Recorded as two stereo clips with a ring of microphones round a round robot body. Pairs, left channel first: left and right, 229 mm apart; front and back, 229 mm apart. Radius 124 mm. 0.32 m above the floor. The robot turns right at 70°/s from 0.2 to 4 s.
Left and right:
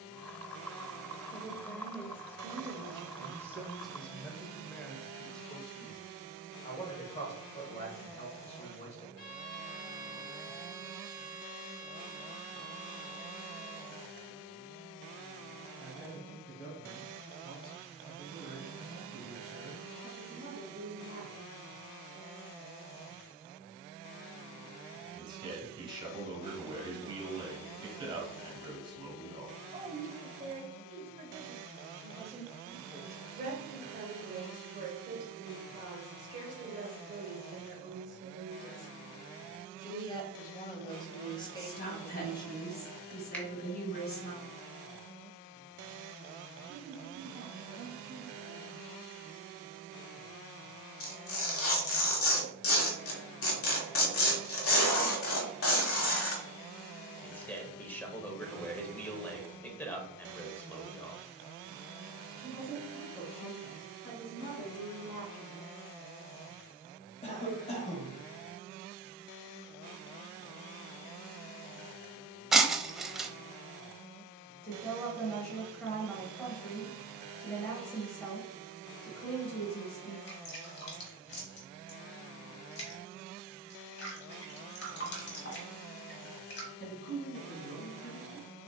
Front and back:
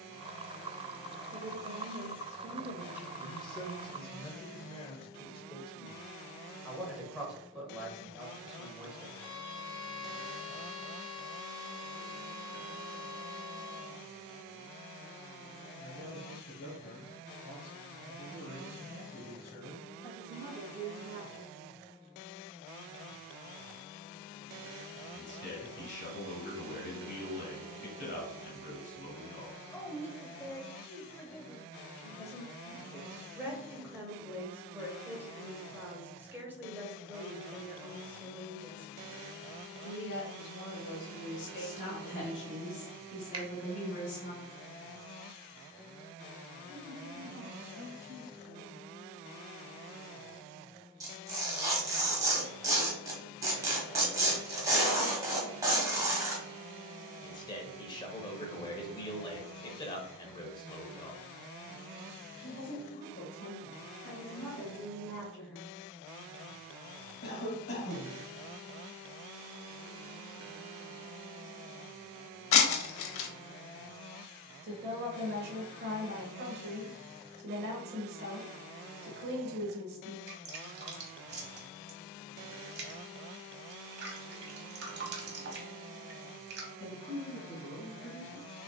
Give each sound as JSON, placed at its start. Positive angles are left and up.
{"t": 1.3, "sound": "a woman speaking", "azimuth_deg": 135, "distance_m": 0.9}
{"t": 3.2, "sound": "a man speaking", "azimuth_deg": -45, "distance_m": 0.9}
{"t": 6.6, "sound": "a man speaking", "azimuth_deg": 100, "distance_m": 1.0}
{"t": 9.2, "sound": "a violin", "azimuth_deg": 75, "distance_m": 2.0}
{"t": 15.8, "sound": "a man speaking", "azimuth_deg": 0, "distance_m": 2.0}
{"t": 20.0, "sound": "a woman speaking", "azimuth_deg": -150, "distance_m": 2.0}
{"t": 25.1, "sound": "a man speaking", "azimuth_deg": -25, "distance_m": 1.5}
{"t": 29.7, "sound": "a woman speaking", "azimuth_deg": -70, "distance_m": 1.0}
{"t": 31.9, "sound": "a woman speaking", "azimuth_deg": -25, "distance_m": 1.1}
{"t": 33.4, "sound": "a woman speaking", "azimuth_deg": -105, "distance_m": 1.6}
{"t": 39.8, "sound": "a woman speaking", "azimuth_deg": 25, "distance_m": 1.3}
{"t": 41.6, "sound": "a woman speaking", "azimuth_deg": 50, "distance_m": 2.0}
{"t": 43.3, "sound": "a finger snap", "azimuth_deg": 165, "distance_m": 0.8}
{"t": 46.7, "sound": "a woman speaking", "azimuth_deg": -165, "distance_m": 2.0}
{"t": 51.0, "sound": "tearing paper", "azimuth_deg": 105, "distance_m": 1.2}
{"t": 57.2, "sound": "a man speaking", "azimuth_deg": 25, "distance_m": 0.8}
{"t": 62.4, "sound": "a woman speaking", "azimuth_deg": 15, "distance_m": 1.4}
{"t": 64.0, "sound": "a woman speaking", "azimuth_deg": 65, "distance_m": 1.9}
{"t": 67.2, "sound": "a cough", "azimuth_deg": 35, "distance_m": 2.0}
{"t": 72.5, "sound": "breaking glass", "azimuth_deg": 0, "distance_m": 0.6}
{"t": 74.6, "sound": "a woman speaking", "azimuth_deg": 175, "distance_m": 1.0}
{"t": 80.3, "sound": "dripping", "azimuth_deg": 135, "distance_m": 1.0}
{"t": 86.8, "sound": "a man speaking", "azimuth_deg": 65, "distance_m": 2.5}